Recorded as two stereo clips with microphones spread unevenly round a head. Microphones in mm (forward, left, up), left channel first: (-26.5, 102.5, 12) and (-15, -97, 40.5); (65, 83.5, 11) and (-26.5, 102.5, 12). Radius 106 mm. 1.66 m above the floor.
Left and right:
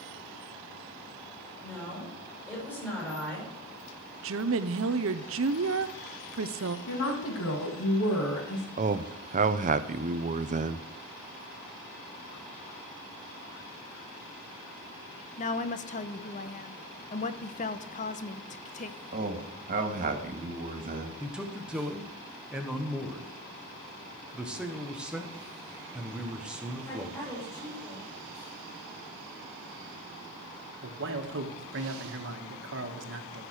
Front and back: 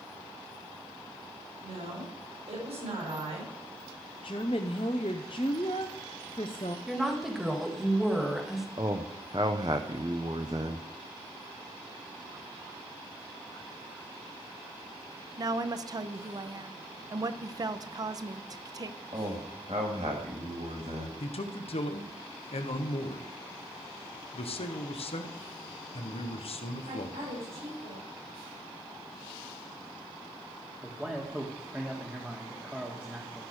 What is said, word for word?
No, it was not I. German Hilliard Junior? Priscilla, you're not the girl that you were. Oh, how happy we were then. Now I must tell you who I am, and what befell to cause me to take... Oh, how happy we were then. He took the tiller and unmoored. The sail was set, and we were soon afloat. A wild hope sprang up in her mind that Carl was not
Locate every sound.
1.6 s a woman speaking: 175° left, 6 m
4.2 s a woman speaking: 70° right, 0.6 m
6.9 s a woman speaking: 80° left, 3 m
8.8 s a man speaking: 130° right, 0.6 m
15.4 s a woman speaking: 145° left, 0.8 m
19.1 s a man speaking: 130° right, 1.9 m
21.2 s a man speaking: straight ahead, 1.3 m
26.9 s a woman speaking: 170° left, 7 m
30.8 s a man speaking: 110° right, 1.5 m